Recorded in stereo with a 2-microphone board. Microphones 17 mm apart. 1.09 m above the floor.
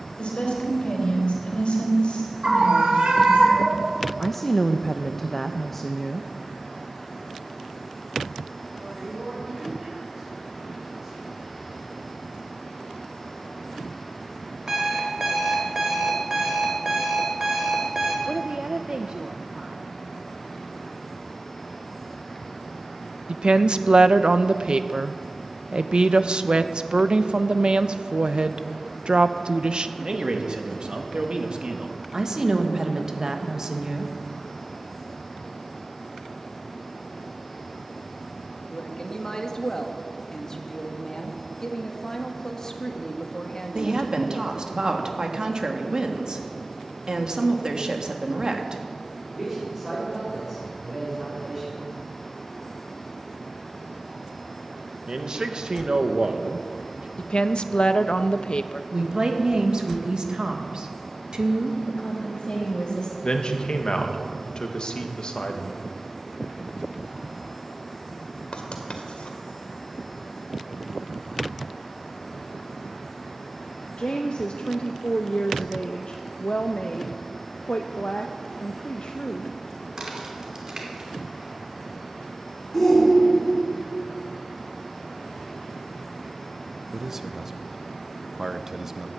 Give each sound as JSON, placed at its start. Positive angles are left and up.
{"t": 0.2, "sound": "a woman speaking", "side_deg": 85, "distance_m": 4.0}
{"t": 2.4, "sound": "a scream", "side_deg": -75, "distance_m": 3.5}
{"t": 4.2, "sound": "a woman speaking", "side_deg": 15, "distance_m": 0.6}
{"t": 8.8, "sound": "a woman speaking", "side_deg": -40, "distance_m": 4.0}
{"t": 14.7, "sound": "an alarm clock", "side_deg": -35, "distance_m": 2.5}
{"t": 18.2, "sound": "a woman speaking", "side_deg": -60, "distance_m": 0.5}
{"t": 23.3, "sound": "a woman speaking", "side_deg": -60, "distance_m": 0.6}
{"t": 30.0, "sound": "a man speaking", "side_deg": -55, "distance_m": 1.5}
{"t": 32.1, "sound": "a woman speaking", "side_deg": -30, "distance_m": 1.3}
{"t": 38.7, "sound": "a woman speaking", "side_deg": 35, "distance_m": 1.5}
{"t": 43.8, "sound": "a woman speaking", "side_deg": -50, "distance_m": 1.5}
{"t": 49.3, "sound": "a man speaking", "side_deg": -15, "distance_m": 5.0}
{"t": 55.1, "sound": "a man speaking", "side_deg": -50, "distance_m": 1.2}
{"t": 57.2, "sound": "a woman speaking", "side_deg": 60, "distance_m": 0.7}
{"t": 58.9, "sound": "a woman speaking", "side_deg": -50, "distance_m": 1.5}
{"t": 61.9, "sound": "a woman speaking", "side_deg": 65, "distance_m": 1.8}
{"t": 63.2, "sound": "a man speaking", "side_deg": 55, "distance_m": 1.4}
{"t": 68.5, "sound": "writing", "side_deg": 80, "distance_m": 1.9}
{"t": 74.0, "sound": "a woman speaking", "side_deg": 85, "distance_m": 0.7}
{"t": 79.9, "sound": "a crack", "side_deg": -45, "distance_m": 2.5}
{"t": 82.7, "sound": "a shout", "side_deg": 20, "distance_m": 3.0}
{"t": 86.9, "sound": "a man speaking", "side_deg": -20, "distance_m": 0.7}